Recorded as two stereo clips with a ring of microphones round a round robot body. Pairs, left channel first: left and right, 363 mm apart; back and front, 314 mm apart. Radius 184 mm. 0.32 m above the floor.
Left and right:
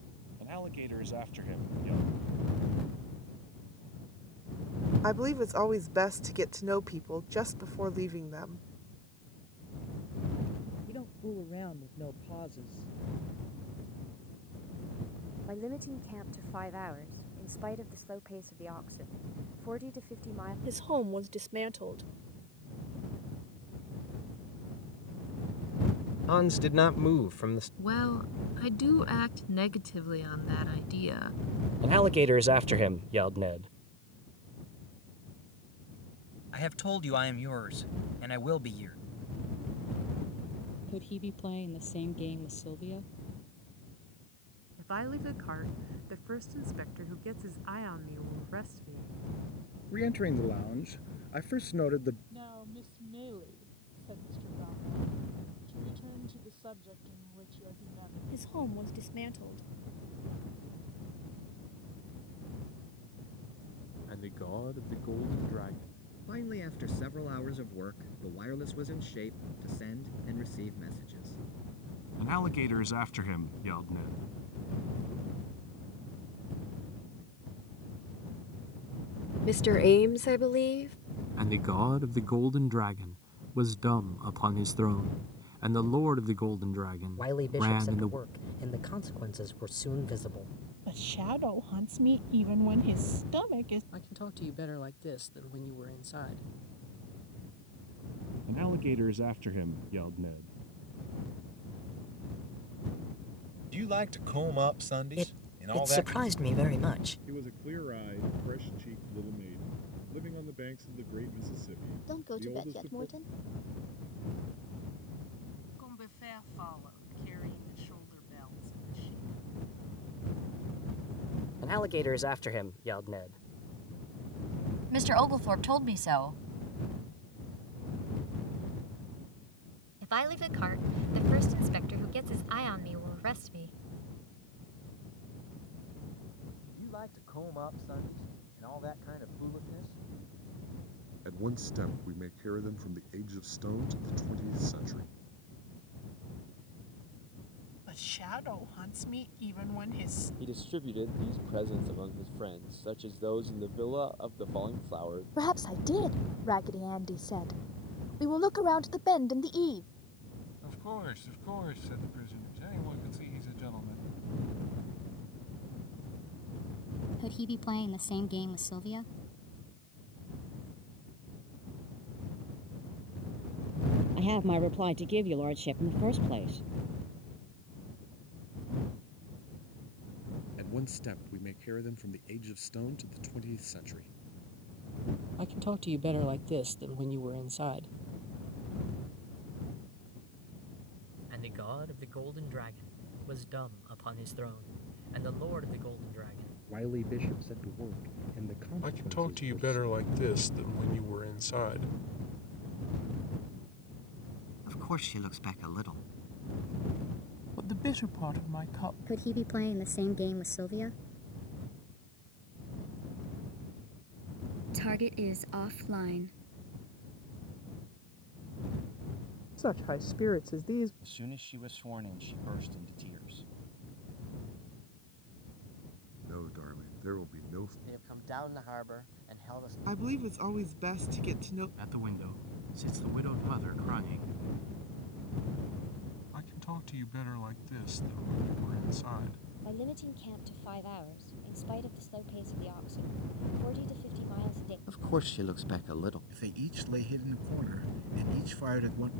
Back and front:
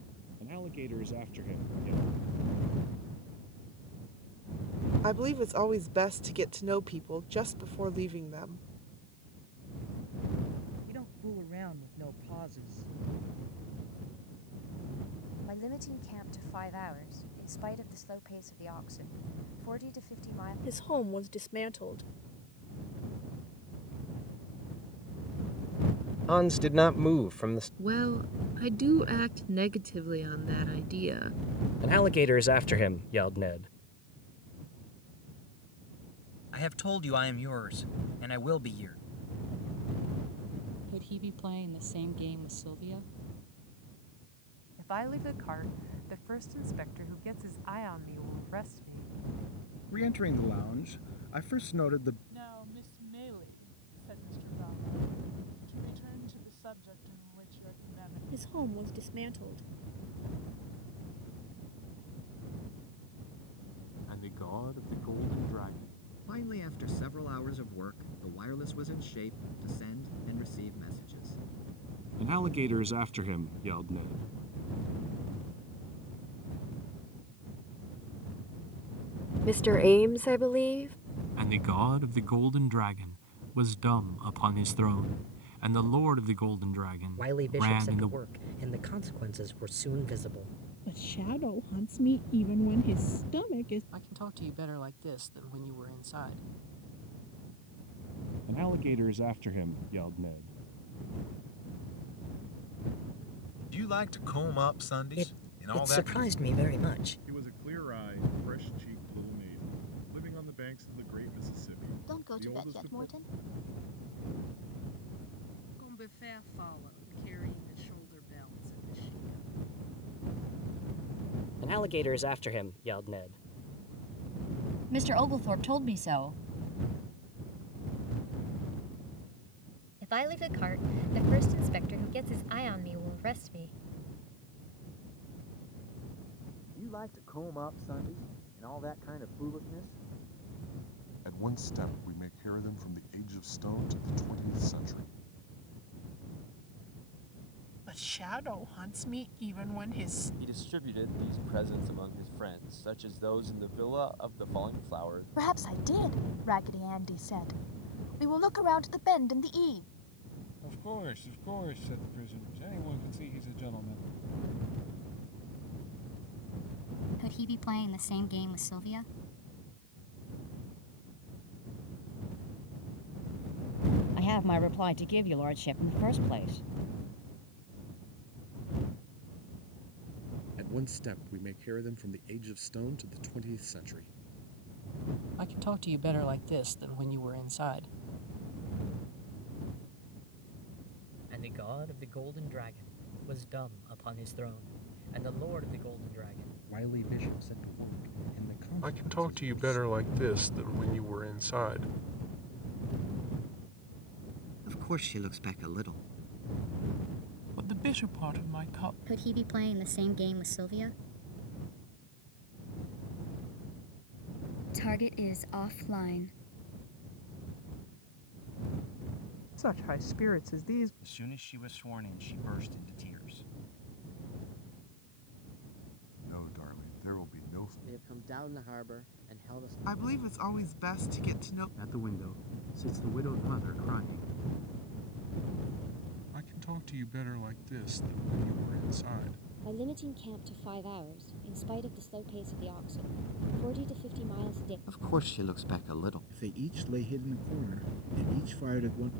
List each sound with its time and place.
0.4 s a man speaking: 70° right
5.0 s a woman speaking: 25° right
10.9 s a man speaking: 15° left
15.5 s a woman speaking: 175° right
20.6 s a woman speaking: 140° right
26.3 s a man speaking: 95° left
27.8 s a woman speaking: 60° left
31.8 s a man speaking: 145° right
36.5 s a man speaking: 140° left
40.9 s a woman speaking: 20° left
44.8 s a woman speaking: 35° right
49.9 s a man speaking: 155° left
52.3 s a woman speaking: 15° right
58.3 s a woman speaking: 45° left
64.1 s a man speaking: 150° left
66.3 s a man speaking: 150° left
72.2 s a man speaking: 70° left
79.5 s a woman speaking: 100° left
81.4 s a man speaking: 10° right
87.2 s a man speaking: 20° left
90.9 s a woman speaking: 110° right
93.9 s a man speaking: 25° left
98.5 s a man speaking: 40° right
103.7 s a man speaking: 155° right
105.2 s a man speaking: straight behind
107.3 s a man speaking: 20° right
112.1 s a woman speaking: 160° left
115.8 s a woman speaking: 125° left
121.6 s a man speaking: 150° left
124.9 s a woman speaking: 70° right
130.0 s a woman speaking: 60° right
136.8 s a man speaking: 100° left
141.2 s a man speaking: 150° right
147.9 s a woman speaking: 90° left
150.4 s a man speaking: 15° right
155.4 s a woman speaking: 170° left
160.6 s a man speaking: 120° left
167.2 s a woman speaking: 165° left
174.2 s a woman speaking: 165° right
180.6 s a man speaking: 40° left
185.4 s a man speaking: 15° right
191.3 s a man speaking: 50° right
196.7 s a man speaking: 175° right
198.8 s a man speaking: 75° left
204.7 s a man speaking: 55° left
207.6 s a woman speaking: 10° left
209.1 s a woman speaking: 5° left
214.7 s a woman speaking: 140° right
219.6 s a woman speaking: 170° left
221.0 s a man speaking: 165° right
226.2 s a man speaking: 145° right
227.9 s a man speaking: 70° right
229.9 s a woman speaking: 160° right
231.8 s a man speaking: 100° right
236.3 s a man speaking: 55° left
239.7 s a woman speaking: 75° left
244.9 s a man speaking: 145° left
246.3 s a man speaking: 70° right